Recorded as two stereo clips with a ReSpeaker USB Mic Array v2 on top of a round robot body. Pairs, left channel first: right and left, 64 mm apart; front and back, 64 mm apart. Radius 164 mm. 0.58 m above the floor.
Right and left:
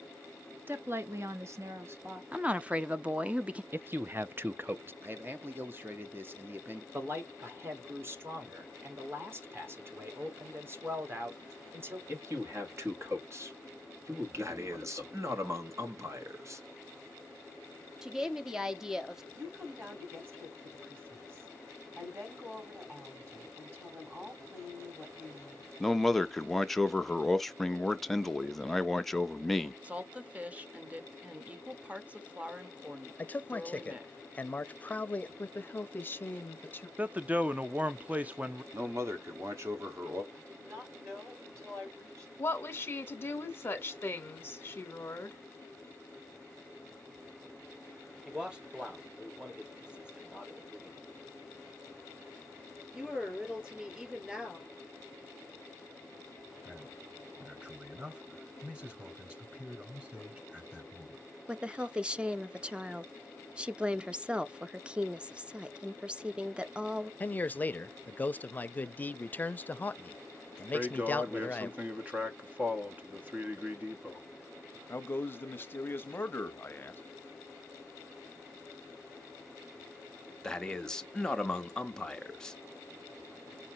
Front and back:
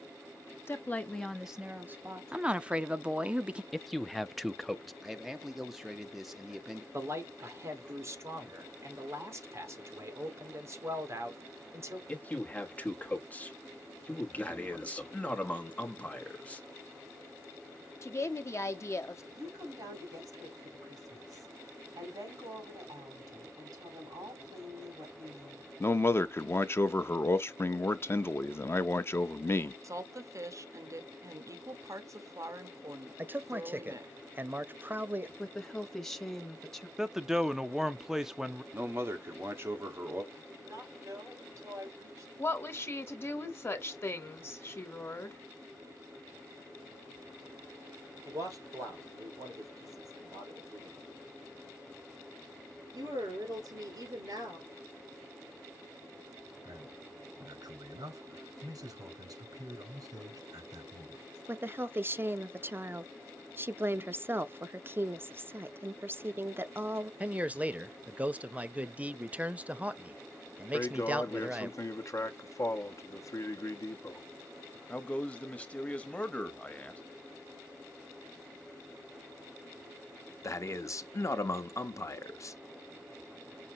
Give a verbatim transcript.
Step lightly on this narrow spot. I'm not afraid of a boy who became... If you have two coats. I have amply illustrated this in the appendix. The light ahead grew stronger, and the last passageway opened and swelled out until... If you have two coats, you will give that me one of them. Not among umpires. She gave me the idea of... You come down to get straight for Christmas, and then go over to Arlington and tell them all plainly what you need. No mother could watch over her offspring more tenderly than I watch over me. Salt the fish and dip in equal parts of flour and corn. I took my ticket and marched proudly with the healthy shame of the child. Set the dough in a warm place when... No mother could watch over her offspring. Not know until I reached... What was she to do with such things? She roared. He washed the blouse. It was one of his pieces and nodded agreement. You are little to me even now. And, naturally enough, Missus Hawkins appeared on the stage at that moment. With the healthy shame of a child, she blamed herself for her keenness of sight in perceiving that all... Ten years later, the ghost of my good deed returns to haunt me and makes Pray me God, doubt whether I have something of a track to follow to the three-degree depot. How goes the mysterious murder, I asked. That is, not among umpires.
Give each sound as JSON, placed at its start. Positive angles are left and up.
{"t": 0.7, "sound": "a woman speaking", "azimuth_deg": 40, "distance_m": 0.9}
{"t": 2.3, "sound": "a woman speaking", "azimuth_deg": 130, "distance_m": 0.6}
{"t": 3.7, "sound": "a man speaking", "azimuth_deg": 90, "distance_m": 0.6}
{"t": 5.0, "sound": "a man speaking", "azimuth_deg": 100, "distance_m": 0.9}
{"t": 6.9, "sound": "a man speaking", "azimuth_deg": 140, "distance_m": 1.5}
{"t": 12.1, "sound": "a man speaking", "azimuth_deg": 60, "distance_m": 1.7}
{"t": 14.4, "sound": "a man speaking", "azimuth_deg": 65, "distance_m": 1.3}
{"t": 18.0, "sound": "a woman speaking", "azimuth_deg": 10, "distance_m": 1.0}
{"t": 19.3, "sound": "a woman speaking", "azimuth_deg": 145, "distance_m": 4.0}
{"t": 25.8, "sound": "a man speaking", "azimuth_deg": -5, "distance_m": 0.7}
{"t": 29.8, "sound": "a woman speaking", "azimuth_deg": 155, "distance_m": 0.9}
{"t": 33.2, "sound": "a man speaking", "azimuth_deg": -140, "distance_m": 0.7}
{"t": 35.4, "sound": "a woman speaking", "azimuth_deg": -75, "distance_m": 1.0}
{"t": 37.0, "sound": "a man speaking", "azimuth_deg": 105, "distance_m": 0.7}
{"t": 38.7, "sound": "a man speaking", "azimuth_deg": 130, "distance_m": 1.4}
{"t": 40.3, "sound": "a woman speaking", "azimuth_deg": 135, "distance_m": 4.0}
{"t": 42.4, "sound": "a woman speaking", "azimuth_deg": -45, "distance_m": 1.2}
{"t": 48.2, "sound": "a man speaking", "azimuth_deg": 160, "distance_m": 3.5}
{"t": 52.9, "sound": "a woman speaking", "azimuth_deg": 165, "distance_m": 2.5}
{"t": 56.6, "sound": "a man speaking", "azimuth_deg": 155, "distance_m": 4.0}
{"t": 61.5, "sound": "a woman speaking", "azimuth_deg": 155, "distance_m": 0.6}
{"t": 67.2, "sound": "a man speaking", "azimuth_deg": -130, "distance_m": 0.7}
{"t": 70.7, "sound": "a man speaking", "azimuth_deg": 30, "distance_m": 1.0}
{"t": 74.9, "sound": "a man speaking", "azimuth_deg": -55, "distance_m": 1.0}
{"t": 80.4, "sound": "a man speaking", "azimuth_deg": -10, "distance_m": 0.8}